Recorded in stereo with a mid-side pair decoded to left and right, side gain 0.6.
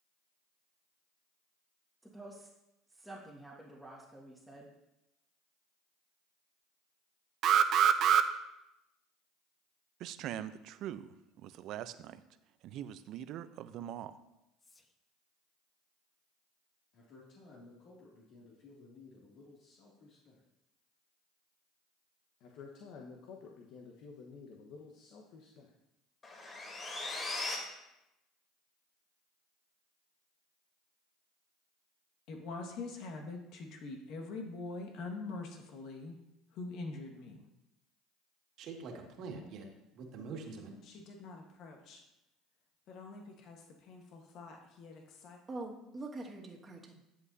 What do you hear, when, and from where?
2.0 s a woman speaking: 5° left, 1.9 m
7.4 s an alarm: 55° right, 0.6 m
10.0 s a man speaking: 60° right, 0.6 m
14.6 s whispering: 20° left, 1.3 m
16.9 s a man speaking: 60° left, 2.5 m
22.4 s a man speaking: 70° left, 1.2 m
26.2 s sawing: 30° left, 3 m
32.3 s a woman speaking: 65° left, 1.7 m
38.6 s a man speaking: 60° right, 2 m
40.8 s a woman speaking: 60° left, 1.3 m
45.5 s a woman speaking: 25° right, 1.8 m